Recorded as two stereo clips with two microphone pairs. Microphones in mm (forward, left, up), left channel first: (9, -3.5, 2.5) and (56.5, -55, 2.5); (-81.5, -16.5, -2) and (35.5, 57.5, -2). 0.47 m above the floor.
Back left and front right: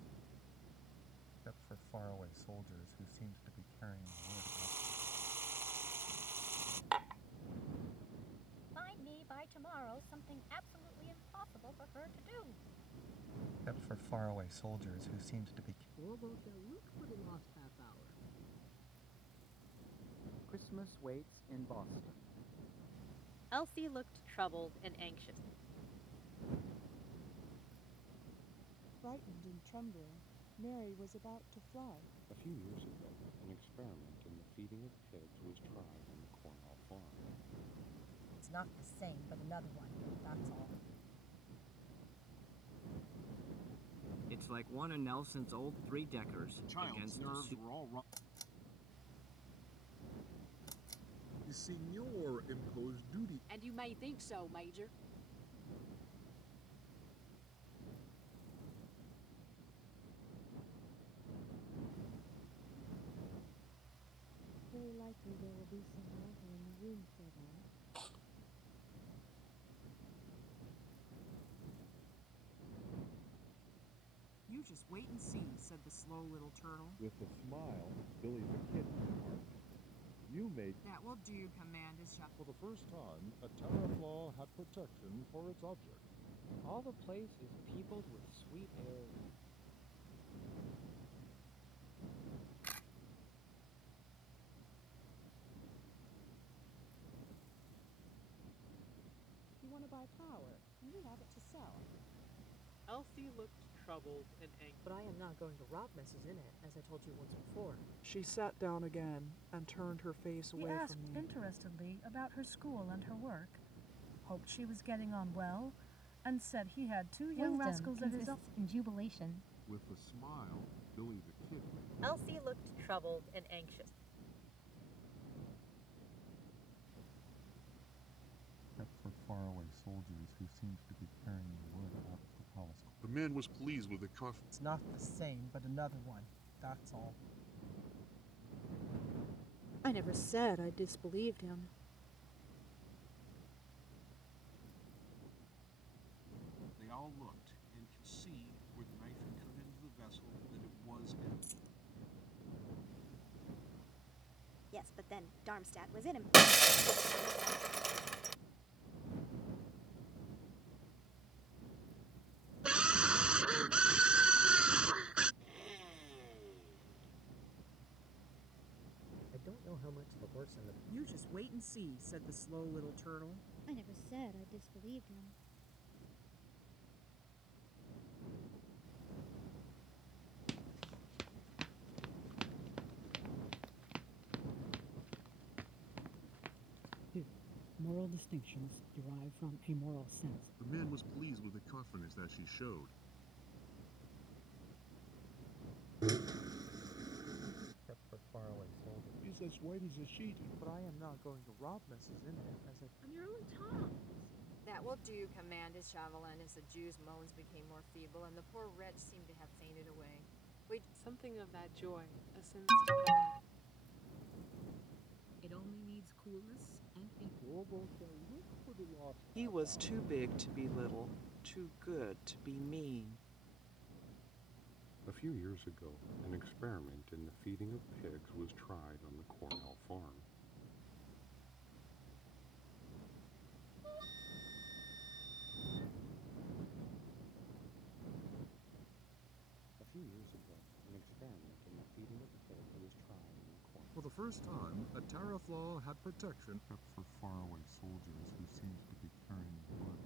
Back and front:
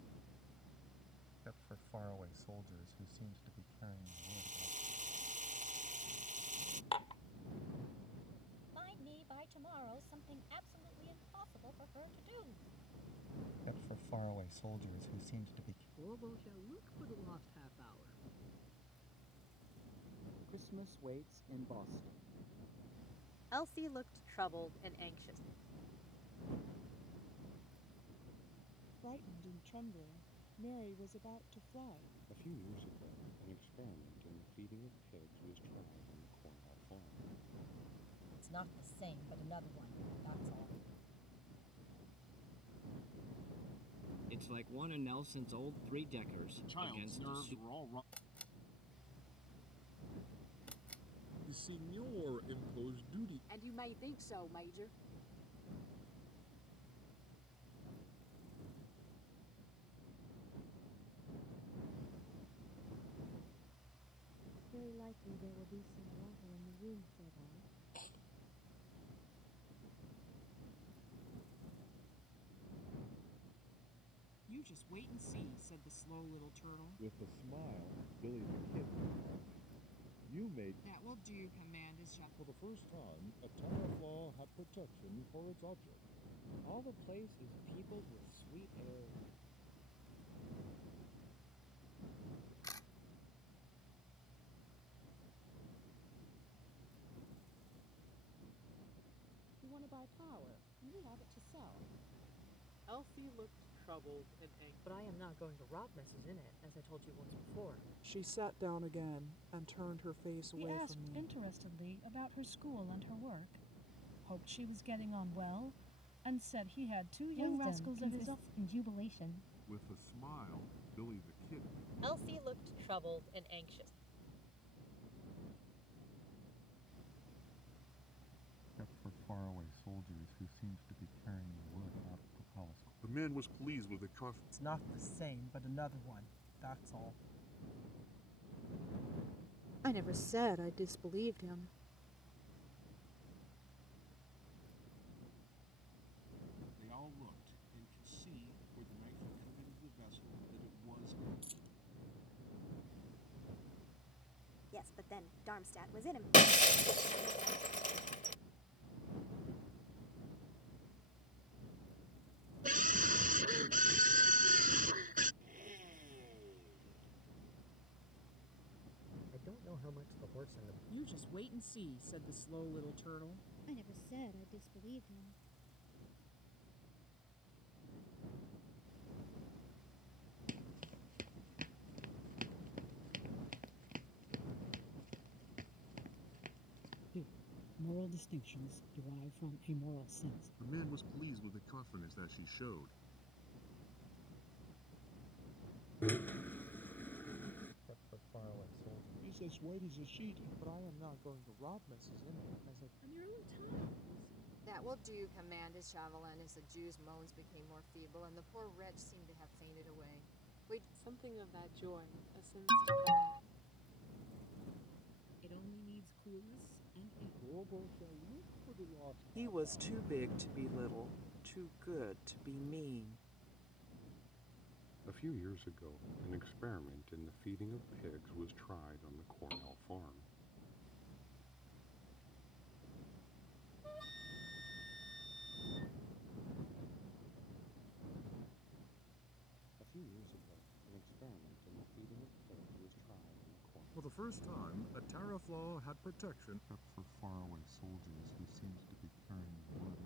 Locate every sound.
1.4 s a man speaking: 115° left; by 5.1 s 55° left
4.1 s a drill: 10° left
6.9 s dishes clattering: 115° right
8.8 s a woman speaking: 65° left
13.7 s a man speaking: 135° right
16.0 s a man speaking: 120° left
20.5 s a man speaking: 65° left
23.5 s a woman speaking: straight behind
29.0 s a woman speaking: 175° left
32.3 s a man speaking: 160° right
38.4 s a woman speaking: 170° left
44.3 s a man speaking: 10° left
46.6 s a man speaking: 160° left
48.1 s a camera shutter: 135° left
51.5 s a man speaking: 15° right
53.5 s a woman speaking: 135° right
64.7 s a woman speaking: 115° left
67.9 s tearing paper: 145° right
74.5 s a woman speaking: 175° right
77.0 s a man speaking: 20° left
80.8 s a woman speaking: 170° right
82.4 s a man speaking: 125° right
86.6 s a man speaking: 155° right
92.6 s a camera shutter: straight behind
99.6 s a woman speaking: 90° left
102.9 s a woman speaking: 60° left
104.8 s a woman speaking: 75° right
108.0 s a woman speaking: 65° left
110.6 s a woman speaking: 5° left
117.4 s a woman speaking: 125° right
119.7 s a man speaking: 140° left
122.0 s a woman speaking: straight ahead
128.8 s a man speaking: 70° right
133.0 s a man speaking: 115° right
134.5 s a woman speaking: 80° right
139.8 s a woman speaking: 95° left
146.8 s a man speaking: 50° left
151.4 s a dropped coin: 80° left
154.7 s a woman speaking: 105° right
156.3 s breaking glass: 135° right
162.6 s a scream: 30° left
165.4 s a blender: 35° left
169.3 s a man speaking: 30° right
170.9 s a woman speaking: 95° right
173.7 s a woman speaking: 125° right
180.5 s running footsteps: 40° left; by 187.0 s 15° left
187.1 s a man speaking: 115° right
190.6 s a man speaking: 155° left
196.0 s a drill: 70° right
197.9 s a man speaking: 105° right
199.2 s a man speaking: 75° left
200.6 s a woman speaking: 80° left
203.0 s a woman speaking: 25° left
204.7 s a woman speaking: 85° left
210.9 s a woman speaking: 30° left
212.7 s an alarm: 20° left
215.4 s a man speaking: 130° right
217.4 s a man speaking: 20° right
219.3 s a woman speaking: 5° right
225.1 s a man speaking: 150° left
229.5 s a piano: 70° right
233.8 s a flute: 60° right
239.8 s a man speaking: 85° right
243.9 s a man speaking: 80° right
246.7 s a man speaking: 90° left